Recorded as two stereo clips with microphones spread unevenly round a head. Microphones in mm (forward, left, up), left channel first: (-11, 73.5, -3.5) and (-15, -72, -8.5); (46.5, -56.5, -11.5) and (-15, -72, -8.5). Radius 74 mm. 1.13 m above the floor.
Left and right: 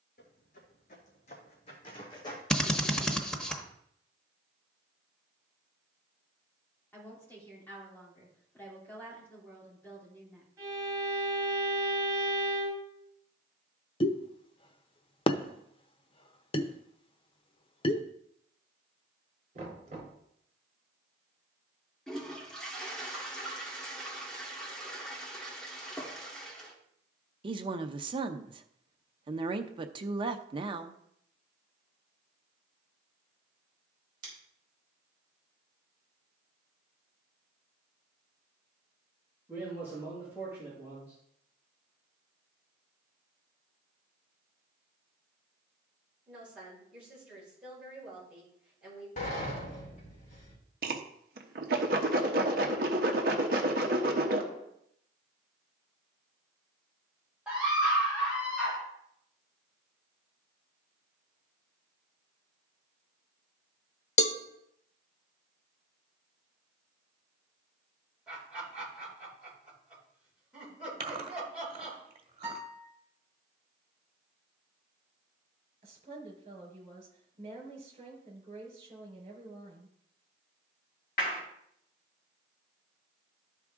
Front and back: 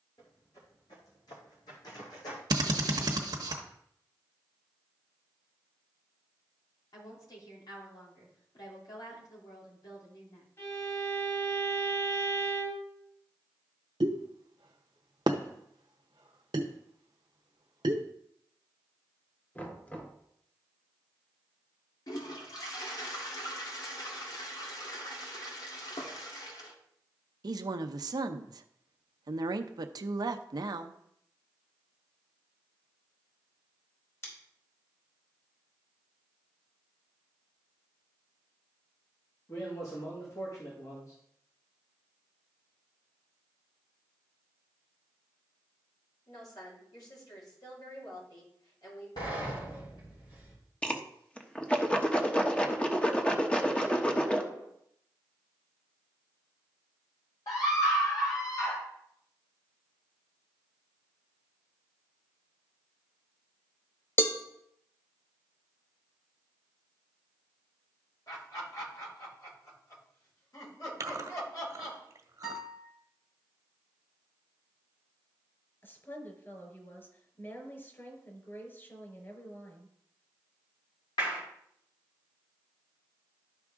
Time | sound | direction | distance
0.2 | footsteps | 65° left | 3 m
2.5 | a drill | 175° left | 0.9 m
6.9 | a woman speaking | 10° left | 3.5 m
10.6 | a violin | 20° right | 5.5 m
14.0 | a pop | 145° left | 0.8 m
19.6 | knocking | 45° right | 3 m
22.1 | a toilet flushing | straight ahead | 1.8 m
27.4 | a woman speaking | 150° right | 0.8 m
34.2 | scissors | 30° right | 4.5 m
39.5 | a man speaking | 15° right | 2 m
46.3 | a woman speaking | 5° right | 5 m
49.2 | a sliding door | 45° left | 3.5 m
50.8 | a whoosh | 60° right | 1.1 m
57.5 | a scream | 5° right | 2.5 m
64.2 | a cowbell | 65° left | 0.5 m
68.3 | laughter | 10° right | 5 m
71.0 | chewing | 145° right | 1.4 m
72.4 | a guitar | 10° left | 5 m
75.8 | a woman speaking | 40° right | 4.5 m
81.2 | a clap | 45° left | 3 m